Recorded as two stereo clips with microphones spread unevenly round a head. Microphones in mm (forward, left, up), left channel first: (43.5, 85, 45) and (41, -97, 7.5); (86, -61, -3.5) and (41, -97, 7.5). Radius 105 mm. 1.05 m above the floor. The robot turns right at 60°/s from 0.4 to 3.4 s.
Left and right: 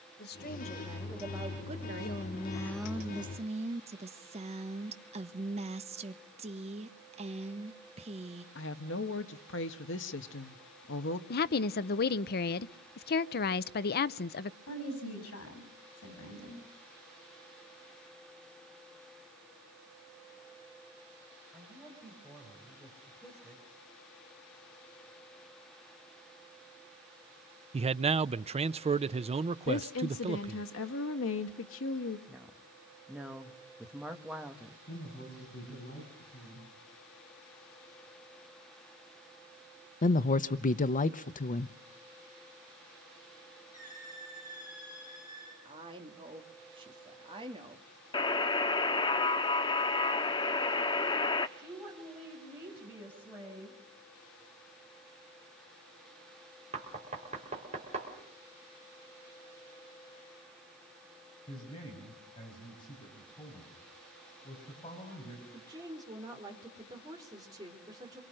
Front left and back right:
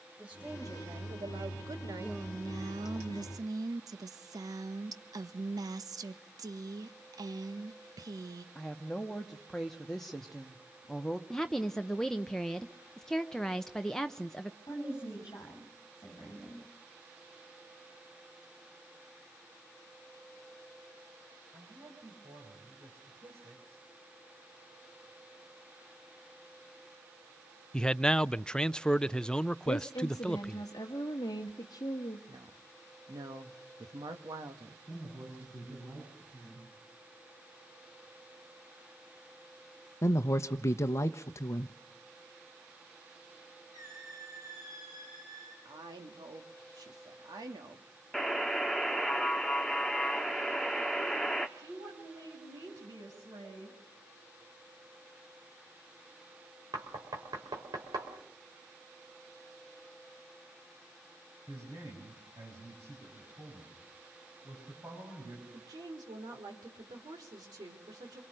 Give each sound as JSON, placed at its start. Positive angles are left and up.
{"t": 0.2, "sound": "a woman speaking", "azimuth_deg": 135, "distance_m": 2.0}
{"t": 2.0, "sound": "a woman speaking", "azimuth_deg": 135, "distance_m": 1.1}
{"t": 8.6, "sound": "a woman speaking", "azimuth_deg": 125, "distance_m": 1.3}
{"t": 11.3, "sound": "a woman speaking", "azimuth_deg": 110, "distance_m": 0.6}
{"t": 14.7, "sound": "a woman speaking", "azimuth_deg": 105, "distance_m": 9.0}
{"t": 21.5, "sound": "a man speaking", "azimuth_deg": 180, "distance_m": 5.0}
{"t": 27.7, "sound": "a man speaking", "azimuth_deg": -35, "distance_m": 0.5}
{"t": 29.7, "sound": "a woman speaking", "azimuth_deg": 85, "distance_m": 1.3}
{"t": 32.3, "sound": "a woman speaking", "azimuth_deg": -170, "distance_m": 1.8}
{"t": 34.9, "sound": "a woman speaking", "azimuth_deg": 140, "distance_m": 7.5}
{"t": 40.0, "sound": "a woman speaking", "azimuth_deg": 40, "distance_m": 0.7}
{"t": 43.7, "sound": "a squeak", "azimuth_deg": 160, "distance_m": 6.0}
{"t": 45.6, "sound": "a woman speaking", "azimuth_deg": -155, "distance_m": 2.5}
{"t": 48.1, "sound": "a buzzer", "azimuth_deg": 135, "distance_m": 0.6}
{"t": 51.6, "sound": "a woman speaking", "azimuth_deg": -170, "distance_m": 7.5}
{"t": 56.7, "sound": "knocking", "azimuth_deg": -150, "distance_m": 4.0}
{"t": 61.5, "sound": "a man speaking", "azimuth_deg": 160, "distance_m": 6.0}
{"t": 65.5, "sound": "a woman speaking", "azimuth_deg": -165, "distance_m": 3.5}